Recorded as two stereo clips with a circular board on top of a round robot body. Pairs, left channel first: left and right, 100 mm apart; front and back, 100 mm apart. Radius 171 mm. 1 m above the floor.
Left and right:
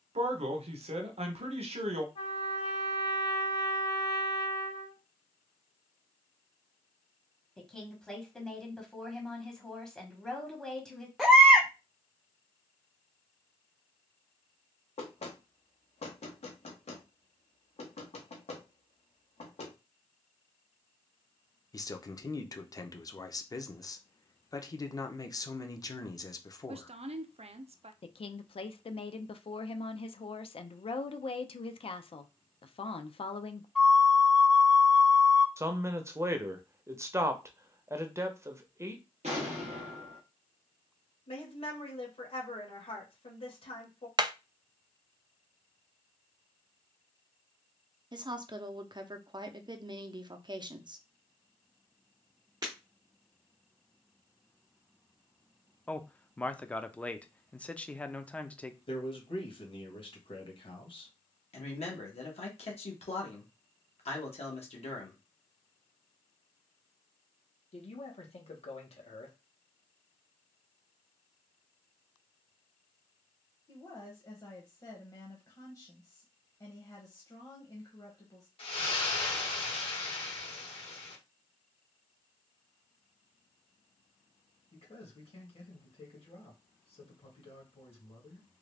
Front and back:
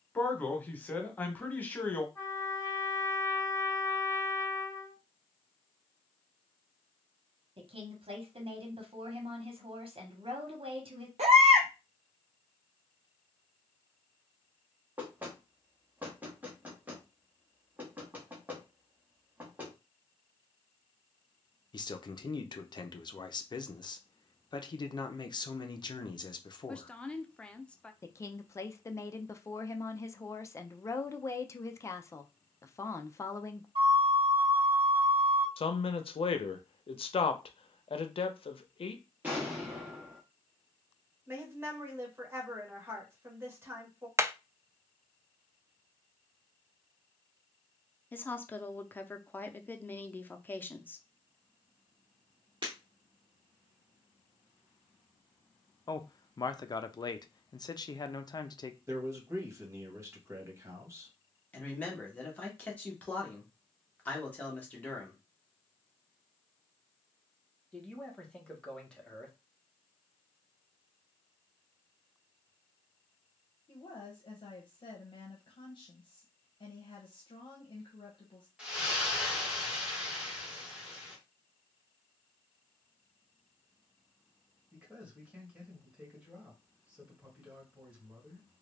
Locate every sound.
0.1 s a man speaking: 75° right, 0.9 m
2.1 s a trumpet: 70° left, 2.5 m
7.6 s a woman speaking: 175° left, 1.3 m
11.2 s a baby crying: straight behind, 0.5 m
15.0 s knocking: 105° left, 1.2 m
21.7 s a man speaking: 40° left, 0.8 m
26.7 s a woman speaking: 80° right, 0.6 m
28.0 s a woman speaking: 60° left, 0.6 m
33.8 s a flute: straight behind, 1.0 m
35.6 s a man speaking: 25° right, 0.7 m
39.2 s an explosion: 105° right, 0.5 m
41.3 s a woman speaking: 115° left, 1.7 m
44.2 s hammering: 125° right, 0.5 m
48.1 s a woman speaking: 65° right, 0.7 m
52.6 s breaking glass: 140° right, 0.7 m
55.9 s a man speaking: 20° left, 0.7 m
58.9 s a man speaking: 120° left, 1.7 m
61.5 s a man speaking: 75° left, 1.3 m
67.7 s a man speaking: 80° left, 1.3 m
73.7 s a woman speaking: 35° left, 1.1 m
78.6 s a splash: 100° left, 1.8 m
84.7 s a man speaking: 105° left, 2 m